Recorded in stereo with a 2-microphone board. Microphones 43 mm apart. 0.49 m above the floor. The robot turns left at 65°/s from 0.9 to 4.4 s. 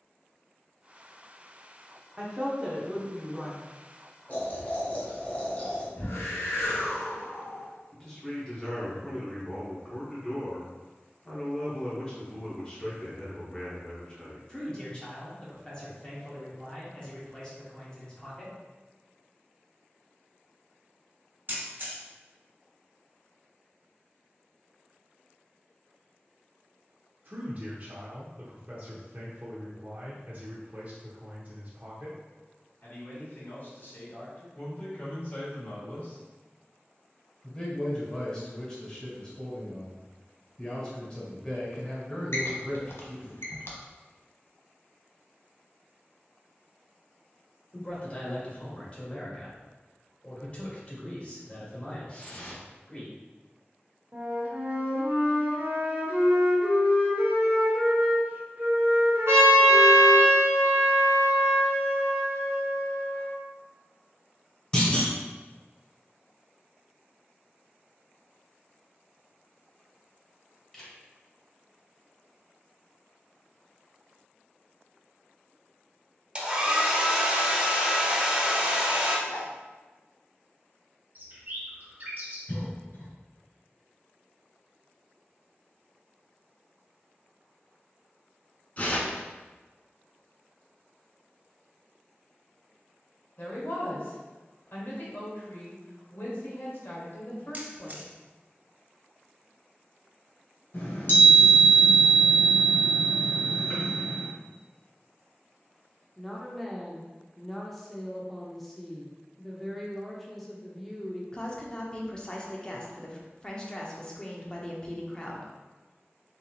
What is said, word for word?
I felt that it would be right. With this ringing desire of pointing the revolver toward the door at a level at which the bullet would strike the head of a man of average height. True, dear child, the professor thankfully replied as he replaced the coins in his pocket. True, dear child, the professor thankfully replied as he replaced the coins in his pocket. Have you anything else to say, Doctor? Won't they come inside the Nautilus? The big wedge of ice to which the ship is holding on the outskirts of the bay can have very little grip to keep it. Who brought the dialect of Homer to America? Or who took to Greece that of Thermiles? Greek. There he was, under the oak tree whence he had started in the first place. Not a man, not a sail upon the sea. The very largeness of the view... Cause could not be precisely guessed, for the French dress was screened by the impeding crowd.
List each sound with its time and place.
2.2 s a woman speaking: 30° right (ahead or behind), 1.0 m; by 3.6 s 5° left (ahead or behind), 1.0 m
4.3 s boiling: 40° left (ahead or behind), 1.6 m; by 5.9 s 35° left (ahead or behind), 1.6 m
6.0 s a whoosh: 70° left (ahead or behind), 1.4 m
7.9 s a man speaking: 20° left (ahead or behind), 1.1 m
14.5 s a man speaking: 20° left (ahead or behind), 1.3 m
21.5 s a camera shutter: 50° right (ahead or behind), 1.7 m
27.2 s a man speaking: 40° right (ahead or behind), 0.8 m
32.8 s a man speaking: 50° left (ahead or behind), 1.8 m
34.5 s a man speaking: 45° left (ahead or behind), 1.9 m
37.4 s a man speaking: 20° left (ahead or behind), 2.0 m
42.3 s a squeak: 70° left (ahead or behind), 0.8 m
47.7 s a man speaking: 30° left (ahead or behind), 1.5 m
52.1 s dripping: 35° left (ahead or behind), 0.9 m
54.1 s a flute: 45° right (ahead or behind), 1.1 m
59.3 s a trumpet: 85° right, 1.3 m
64.7 s a clunk: 20° left (ahead or behind), 1.8 m
70.7 s a camera shutter: 10° left (ahead or behind), 1.4 m
76.3 s a hair dryer: 25° right (ahead or behind), 0.7 m
79.3 s a zipper: 45° left (ahead or behind), 0.6 m
81.2 s a bird: 45° right (ahead or behind), 1.1 m
82.5 s a cough: 50° left (ahead or behind), 1.8 m
88.8 s tearing paper: 40° left (ahead or behind), 0.8 m
93.4 s a woman speaking: 60° left (ahead or behind), 1.9 m
97.5 s a camera shutter: 45° right (ahead or behind), 0.7 m
100.7 s a chime: 55° left (ahead or behind), 1.3 m
106.2 s a woman speaking: 5° left (ahead or behind), 0.7 m
111.3 s a woman speaking: 20° left (ahead or behind), 0.7 m